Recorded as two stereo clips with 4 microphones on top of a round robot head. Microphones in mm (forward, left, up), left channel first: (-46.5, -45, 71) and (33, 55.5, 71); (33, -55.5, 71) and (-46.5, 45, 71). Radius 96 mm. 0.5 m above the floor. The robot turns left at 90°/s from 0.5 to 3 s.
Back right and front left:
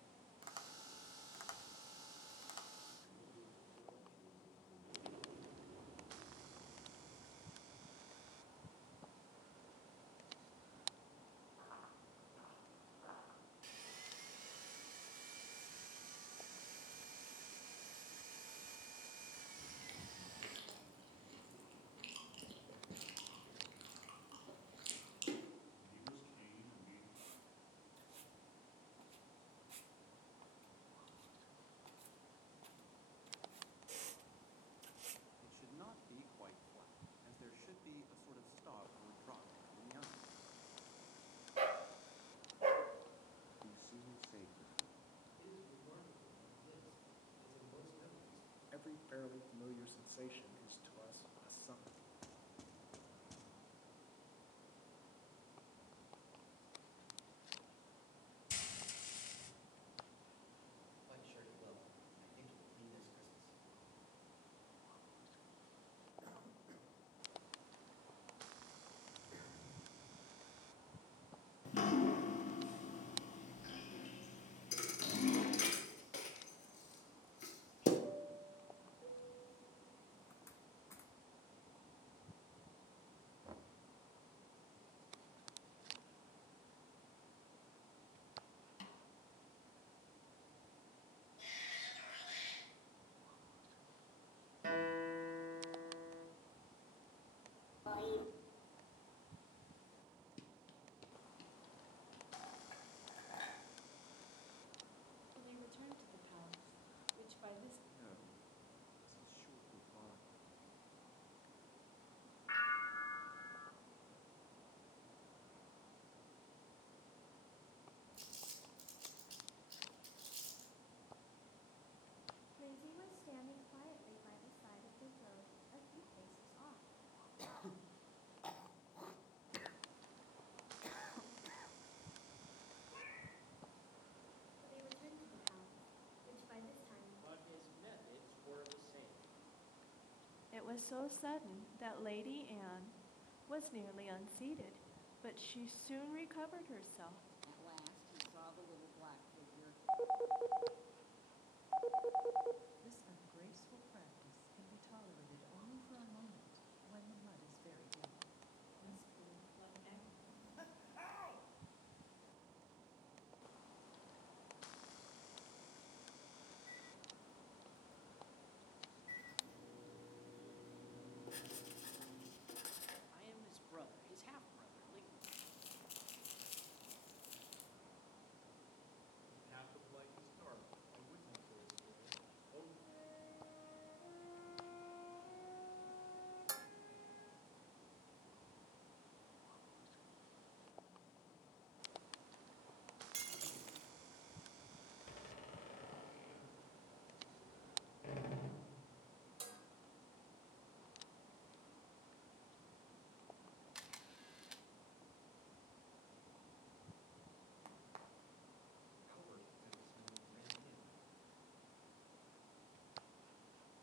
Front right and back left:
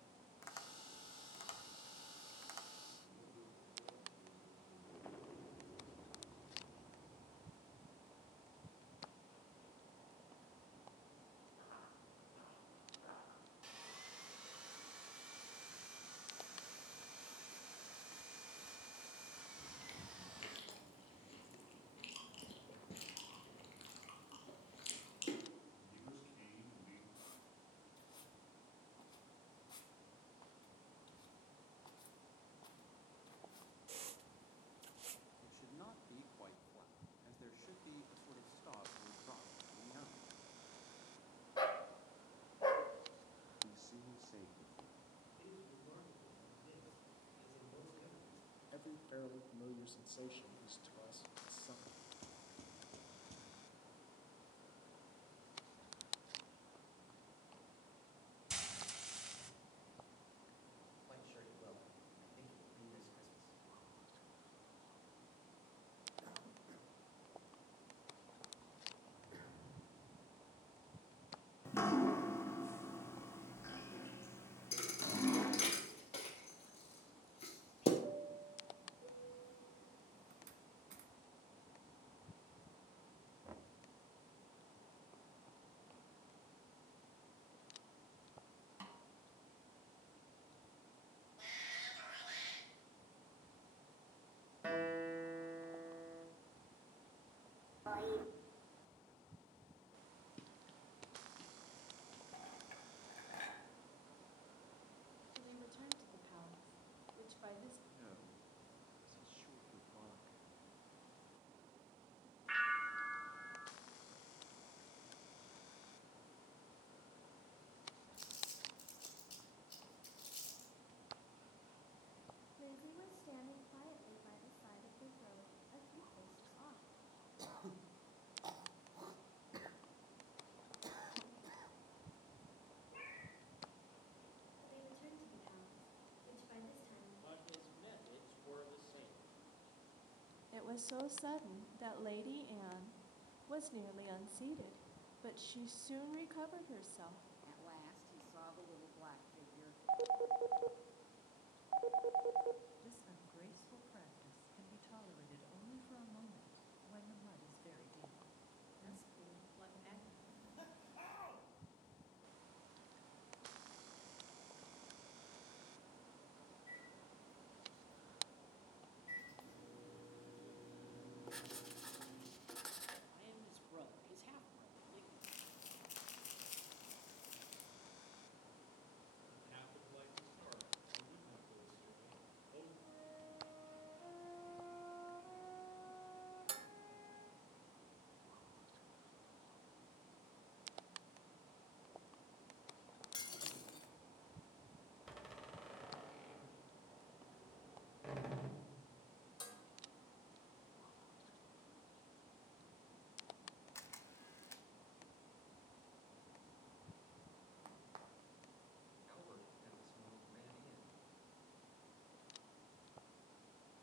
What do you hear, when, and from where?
0.4 s tapping: 15° left, 1.3 m; by 2.7 s 175° left, 1.3 m
3.0 s a man speaking: 15° right, 5.5 m
4.8 s an explosion: 20° left, 0.8 m
11.6 s running footsteps: 25° right, 4 m; by 13.4 s 50° right, 4 m
13.6 s sawing: 45° left, 1.3 m
19.6 s chewing: 5° right, 1.6 m
25.8 s a man speaking: 85° right, 4 m
27.1 s a squeak: 5° left, 0.5 m
33.9 s a squeak: 85° left, 0.5 m
35.4 s a man speaking: 5° right, 1.1 m
41.6 s a dog barking: 10° left, 1.4 m
43.6 s a man speaking: 170° left, 0.7 m
45.4 s a man speaking: 75° right, 3 m
48.7 s a man speaking: 60° right, 1.0 m
51.9 s knocking: 140° left, 1.2 m
58.5 s frying: 145° right, 1.2 m
61.1 s a man speaking: 15° left, 3.5 m
66.2 s a cough: 90° left, 1.5 m
71.7 s dripping: 120° right, 0.6 m
74.7 s a thud: 95° right, 1.4 m
78.0 s a chime: 160° left, 1.0 m
83.5 s knocking: 80° left, 1.0 m
88.8 s a snare drum: 155° right, 1.3 m
91.4 s a shout: 145° right, 3.5 m
94.6 s a guitar: 50° left, 2.5 m
97.9 s a toilet flushing: 160° right, 1.2 m
100.4 s running footsteps: 125° right, 0.6 m; by 102.2 s 140° right, 1.8 m
102.3 s a clink: 75° right, 2.5 m
105.4 s a woman speaking: 85° left, 1.4 m
107.9 s a woman speaking: 165° right, 1.2 m
112.5 s a bell: 145° right, 0.6 m
118.1 s crumpling: straight ahead, 6 m
122.6 s a woman speaking: 85° right, 1.1 m
127.4 s throat clearing: 155° left, 0.9 m
132.9 s a cat meowing: 60° right, 4 m
134.6 s a woman speaking: 30° right, 1.9 m
137.2 s a man speaking: 5° right, 1.9 m
140.5 s a woman speaking: 160° left, 0.8 m
147.4 s a woman speaking: 75° left, 1.0 m
149.9 s a phone ringing: 135° left, 0.5 m
152.8 s a woman speaking: 10° left, 1.1 m
158.8 s a woman speaking: 140° right, 2.5 m
160.2 s laughter: 65° right, 1.7 m
166.7 s a microwave: 85° right, 4 m
171.3 s writing: 135° right, 1.2 m
173.1 s a man speaking: 135° left, 1.3 m
175.2 s crumpling: 80° right, 1.3 m
179.3 s a man speaking: 110° left, 2.5 m
182.8 s a flute: 125° right, 2 m
186.5 s dishes clattering: 105° left, 0.6 m
193.1 s breaking glass: 10° left, 0.9 m
195.1 s a door slam: 140° right, 1.7 m
199.4 s dishes clattering: 5° left, 1.8 m
203.8 s a camera shutter: 25° right, 0.9 m
207.7 s a crack: 80° left, 1.5 m
209.1 s a man speaking: 40° left, 3 m